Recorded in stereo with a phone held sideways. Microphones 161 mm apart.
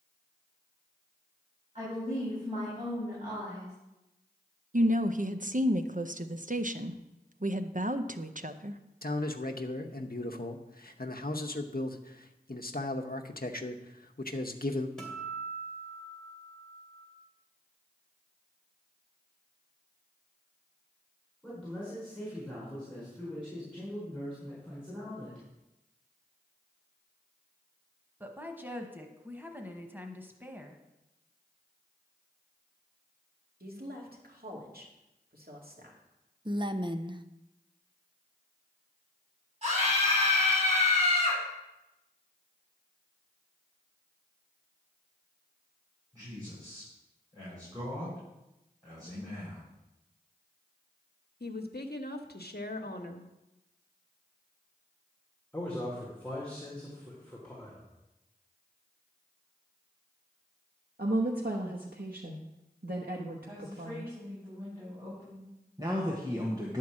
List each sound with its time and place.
1.8 s a woman speaking: 40° right (ahead or behind), 5.5 m
4.7 s a woman speaking: 55° right (ahead or behind), 0.7 m
9.0 s a man speaking: 65° left (ahead or behind), 0.9 m
15.0 s a guitar: 5° left (ahead or behind), 2 m
21.4 s a man speaking: 5° right (ahead or behind), 4.5 m
28.2 s a woman speaking: 10° right (ahead or behind), 1.2 m
33.6 s a woman speaking: 70° right (ahead or behind), 2.5 m
36.5 s a woman speaking: 30° right (ahead or behind), 0.6 m
39.6 s a scream: 40° right (ahead or behind), 6 m
46.1 s a man speaking: 20° right (ahead or behind), 6 m
51.4 s a woman speaking: 85° left, 1.0 m
55.5 s a man speaking: 10° left (ahead or behind), 1.8 m
61.0 s a woman speaking: 70° right (ahead or behind), 1.0 m
63.5 s a woman speaking: 25° right (ahead or behind), 5.5 m
65.8 s a man speaking: 20° right (ahead or behind), 1.4 m